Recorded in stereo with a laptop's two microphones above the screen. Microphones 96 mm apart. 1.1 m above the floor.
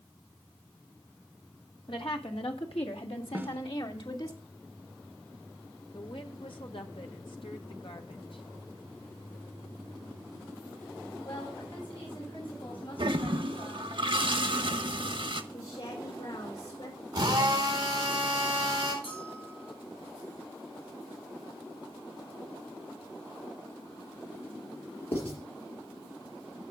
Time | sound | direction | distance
1.9 | a woman speaking | 65° left (ahead or behind) | 1.9 m
3.3 | a snare drum | 20° right (ahead or behind) | 0.6 m
5.9 | a woman speaking | 65° left (ahead or behind) | 1.3 m
11.2 | a woman speaking | 70° left (ahead or behind) | 6 m
13.0 | a toilet flushing | 60° right (ahead or behind) | 0.9 m
15.5 | a woman speaking | 85° left | 5.5 m
17.1 | a drill | 45° right (ahead or behind) | 4.5 m
19.0 | a bell | 75° left (ahead or behind) | 7 m
25.1 | writing | 80° left | 4 m